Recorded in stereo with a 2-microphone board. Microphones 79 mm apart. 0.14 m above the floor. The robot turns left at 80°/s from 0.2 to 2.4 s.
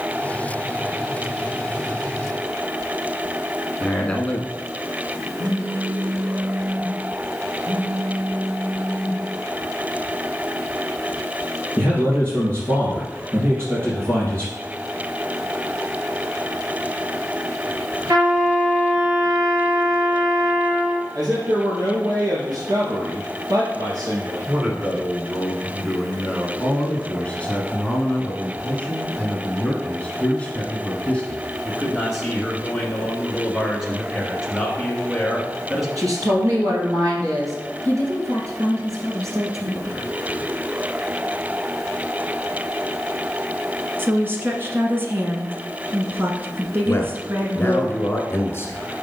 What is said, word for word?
À, đóng lên. He had letters from his father, and he expected to find his... As if there were no way of discovery but by symbol. What is that old world doing now? All other choices have phenomena of repulsion and of inertness irrespective of distance. You could not see her going along the boulevards in her carriage without being aware that it's... She's told me what her mind is. He did in fact find his father's state trooper. So he stretched out his hand and plucked the biggest well, red now you are in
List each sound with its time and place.
3.8 s a man speaking: 15° left (ahead or behind), 1.0 m
5.4 s a phone buzzing: 85° right, 3 m
11.8 s a man speaking: 35° right (ahead or behind), 2.5 m
18.1 s a trumpet: 60° right (ahead or behind), 3 m
21.1 s a man speaking: 65° right (ahead or behind), 3 m
24.5 s a man speaking: 15° right (ahead or behind), 1.3 m
26.6 s a man speaking: 15° left (ahead or behind), 1.7 m
31.6 s a man speaking: centre (ahead or behind), 1.8 m
36.0 s a woman speaking: 55° right (ahead or behind), 2.0 m
37.9 s a woman speaking: 45° right (ahead or behind), 2.5 m
44.0 s a woman speaking: 30° right (ahead or behind), 1.2 m
46.9 s a man speaking: 35° left (ahead or behind), 1.3 m